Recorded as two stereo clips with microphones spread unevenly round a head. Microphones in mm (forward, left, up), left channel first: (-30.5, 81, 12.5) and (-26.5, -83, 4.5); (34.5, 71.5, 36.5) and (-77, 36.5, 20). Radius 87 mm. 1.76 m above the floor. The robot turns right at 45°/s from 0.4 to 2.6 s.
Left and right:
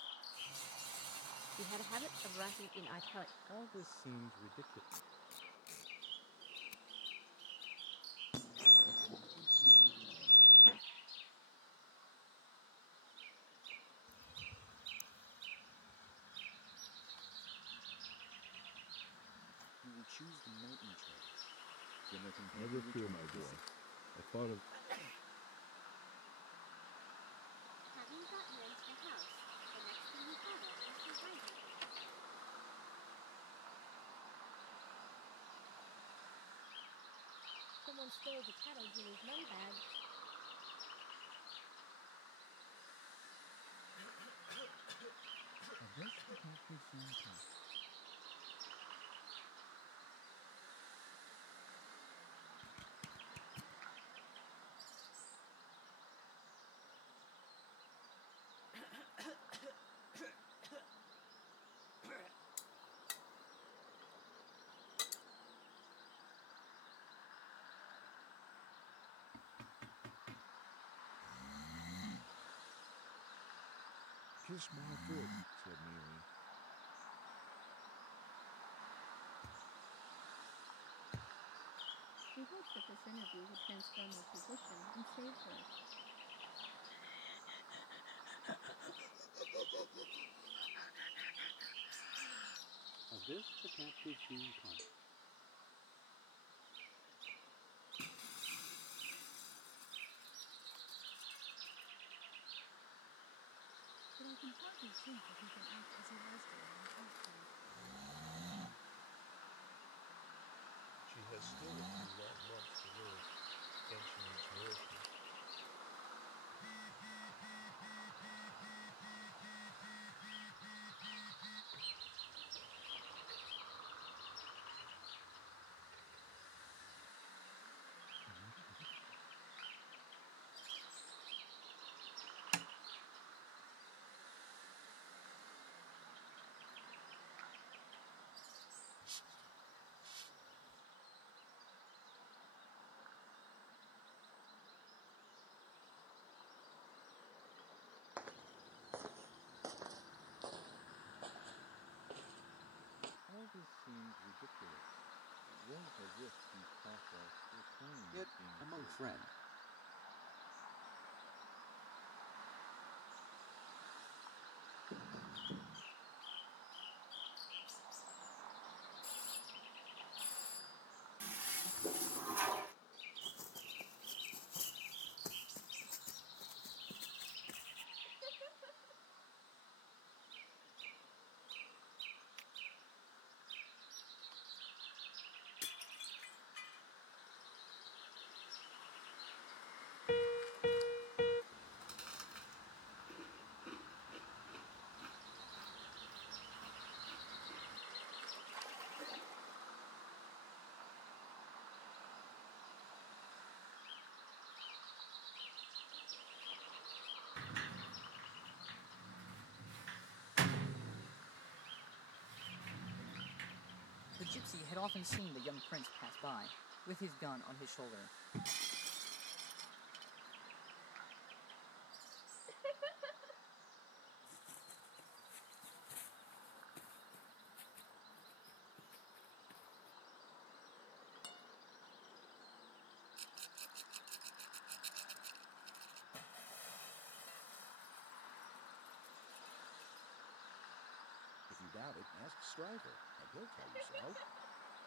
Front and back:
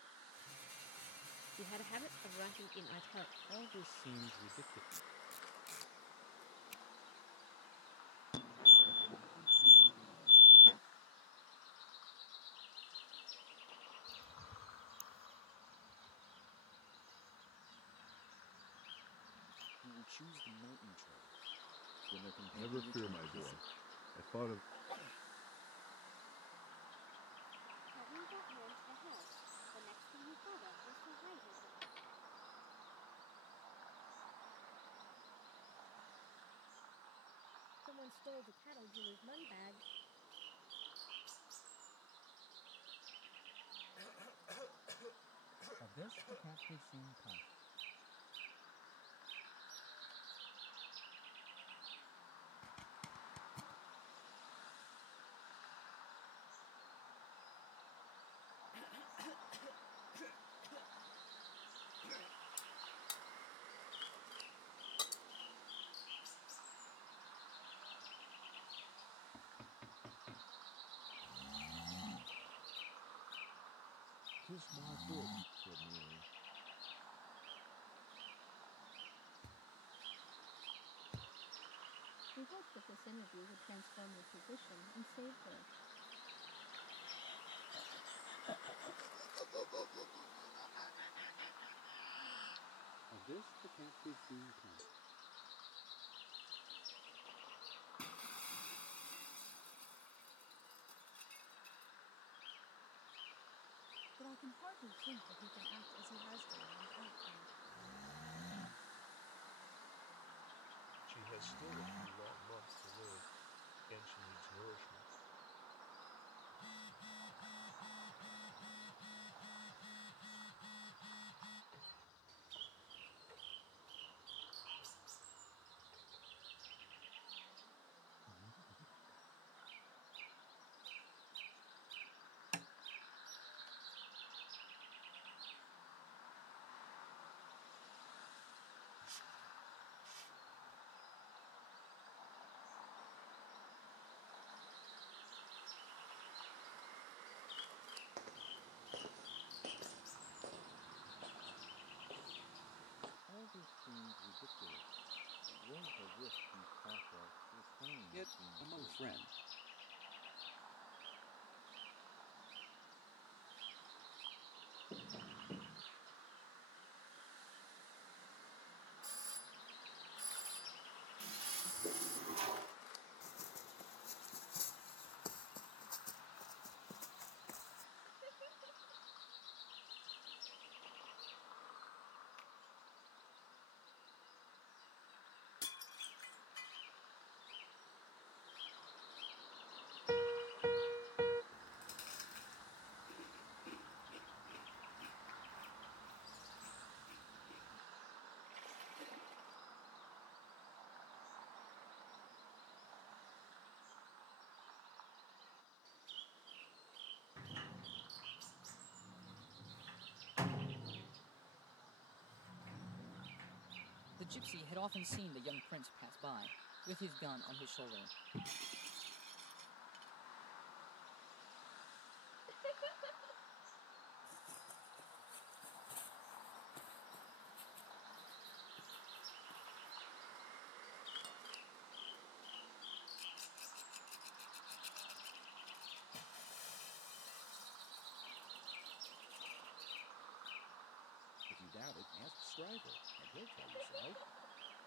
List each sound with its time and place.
1.6 s a woman speaking: 35° right; by 3.4 s 10° left
3.5 s a man speaking: 20° left
4.9 s tape being pulled: 105° left
8.3 s a fire alarm: 35° left
14.1 s a bird: 170° left
19.8 s a man speaking: 40° left
22.6 s a man speaking: 70° left
24.7 s a sneeze: 45° right
27.9 s a woman speaking: 105° right
31.8 s a dropped coin: 35° right
37.9 s a woman speaking: 130° right
44.0 s a cough: 80° left
45.8 s a man speaking: 80° left
52.6 s a zipper: 95° left
58.7 s a cough: 5° left
62.6 s a crack: 60° left
69.3 s knocking: 75° right
71.2 s snoring: 60° left
74.4 s a man speaking: 85° right
79.4 s a thud: 155° left
82.4 s a woman speaking: 50° left
86.9 s laughter: 60° left
93.1 s a man speaking: 5° right
94.8 s a cowbell: 30° right
98.0 s breaking glass: 95° left
104.2 s a woman speaking: 75° left
107.7 s snoring: 30° right
111.1 s a man speaking: 40° left
116.5 s a phone buzzing: 50° left
121.7 s a squeak: 85° right
128.3 s breathing: 10° right
132.5 s tapping: 120° right
139.0 s a whoosh: 145° right
148.2 s footsteps: 170° right; by 153.2 s 100° right
153.3 s a man speaking: 40° right
158.1 s a man speaking: 20° right
164.9 s tapping: 55° right
169.0 s a doorbell: 145° left
171.2 s a toilet flushing: 160° right
173.2 s running footsteps: 15° left; by 177.9 s 80° left
178.1 s laughter: 165° right
182.4 s a finger snap: 60° right
185.6 s dishes clattering: 65° left
190.1 s a piano: 130° left
191.5 s chewing: 5° right
198.5 s a splash: 160° right
207.4 s a sliding door: 85° right
214.2 s a man speaking: 160° left
218.3 s breaking glass: 115° right
222.5 s laughter: 10° right
224.3 s running footsteps: 65° left; by 230.0 s 45° left
231.2 s a guitar: 150° left
233.2 s a rattle: 30° right
236.1 s breaking glass: 15° left
241.5 s a man speaking: 25° right
243.6 s laughter: 45° right